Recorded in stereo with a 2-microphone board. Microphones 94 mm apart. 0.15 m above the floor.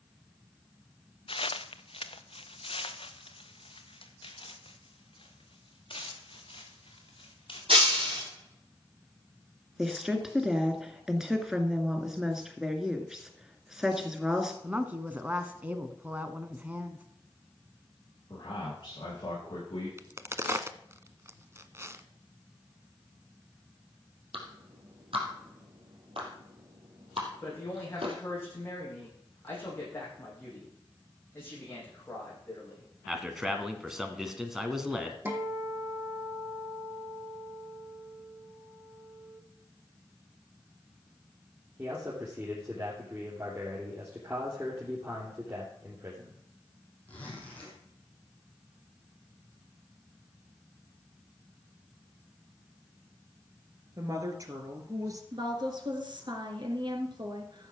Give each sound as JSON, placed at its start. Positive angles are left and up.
{"t": 1.3, "sound": "footsteps", "side_deg": 70, "distance_m": 0.8}
{"t": 7.7, "sound": "breaking glass", "side_deg": -70, "distance_m": 6.5}
{"t": 9.8, "sound": "a woman speaking", "side_deg": -5, "distance_m": 1.8}
{"t": 14.6, "sound": "a woman speaking", "side_deg": -15, "distance_m": 1.1}
{"t": 18.3, "sound": "a man speaking", "side_deg": 40, "distance_m": 8.5}
{"t": 20.0, "sound": "a crack", "side_deg": -30, "distance_m": 0.7}
{"t": 24.3, "sound": "a clap", "side_deg": -75, "distance_m": 3.0}
{"t": 27.4, "sound": "a man speaking", "side_deg": 25, "distance_m": 9.0}
{"t": 33.1, "sound": "a man speaking", "side_deg": -5, "distance_m": 1.3}
{"t": 35.2, "sound": "a guitar", "side_deg": -20, "distance_m": 2.5}
{"t": 41.8, "sound": "a man speaking", "side_deg": -30, "distance_m": 2.5}
{"t": 47.1, "sound": "a zipper", "side_deg": 15, "distance_m": 4.5}
{"t": 54.0, "sound": "a woman speaking", "side_deg": -40, "distance_m": 1.9}
{"t": 55.3, "sound": "a woman speaking", "side_deg": -55, "distance_m": 2.5}